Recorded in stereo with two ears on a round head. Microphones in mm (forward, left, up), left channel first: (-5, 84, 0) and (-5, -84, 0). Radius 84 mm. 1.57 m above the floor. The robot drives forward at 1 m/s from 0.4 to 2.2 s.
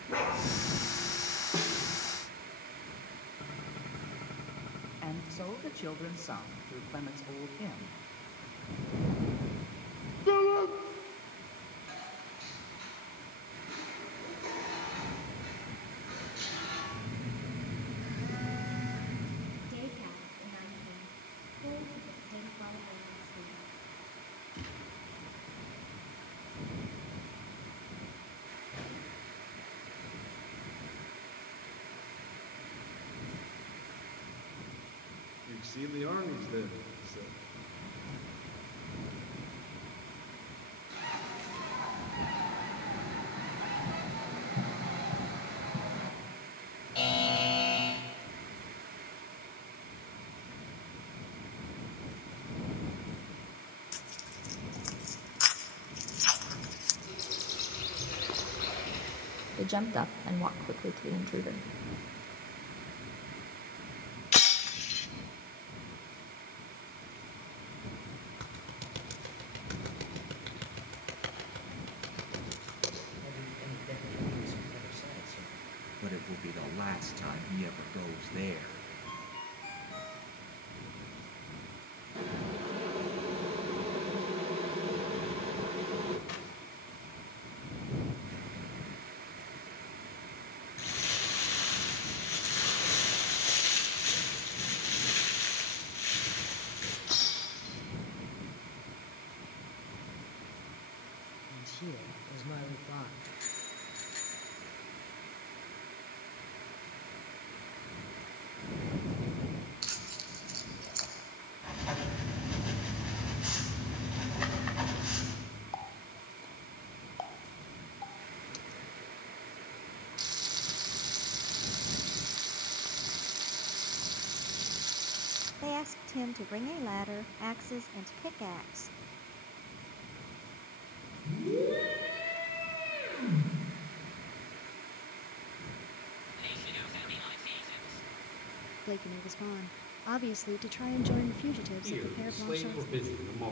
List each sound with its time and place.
0.1 s a dog barking: 10° left (ahead or behind), 9.5 m
1.5 s a snare drum: 15° right (ahead or behind), 3 m; by 1.9 s 20° right (ahead or behind), 2.5 m
3.4 s a gunshot: 45° left (ahead or behind), 4.5 m
5.0 s a man speaking: 15° left (ahead or behind), 2.5 m
10.3 s a shout: 55° left (ahead or behind), 2 m
11.9 s dishes clattering: 60° right (ahead or behind), 10 m
16.9 s a phone buzzing: 60° right (ahead or behind), 5.5 m
19.6 s a woman speaking: 60° right (ahead or behind), 4 m
24.5 s a gunshot: 45° right (ahead or behind), 5.5 m
28.7 s a whoosh: 5° left (ahead or behind), 9 m
35.5 s a man speaking: 60° right (ahead or behind), 3 m
40.9 s a bird: 60° right (ahead or behind), 6 m
47.0 s a buzzer: 30° left (ahead or behind), 4 m
53.9 s tearing paper: 75° left (ahead or behind), 1.1 m
57.1 s a bird: 45° left (ahead or behind), 8 m
59.6 s a woman speaking: 20° right (ahead or behind), 1.4 m
64.3 s breaking glass: 35° left (ahead or behind), 1.1 m
68.4 s a clap: 70° right (ahead or behind), 4.5 m
73.2 s a man speaking: 40° right (ahead or behind), 5.5 m
76.0 s a man speaking: 50° right (ahead or behind), 1.4 m
79.0 s a ringtone: 30° left (ahead or behind), 5 m
82.2 s boiling: 35° right (ahead or behind), 2.5 m
86.3 s knocking: 60° left (ahead or behind), 4.5 m
90.8 s crumpling: 15° left (ahead or behind), 6 m
97.1 s breaking glass: 40° left (ahead or behind), 7 m
101.5 s a man speaking: 55° left (ahead or behind), 1.6 m
103.2 s a bicycle bell: 30° left (ahead or behind), 7 m
109.8 s tearing paper: 55° right (ahead or behind), 3.5 m
111.6 s writing: 5° right (ahead or behind), 6 m
115.7 s a running tap: 25° left (ahead or behind), 0.6 m
120.2 s frying: 25° right (ahead or behind), 0.7 m
125.6 s a woman speaking: 15° right (ahead or behind), 0.6 m
131.2 s a scream: 25° right (ahead or behind), 8.5 m
136.4 s whispering: 30° left (ahead or behind), 1.8 m
138.9 s a woman speaking: 60° left (ahead or behind), 0.5 m
141.8 s a man speaking: 10° right (ahead or behind), 5.5 m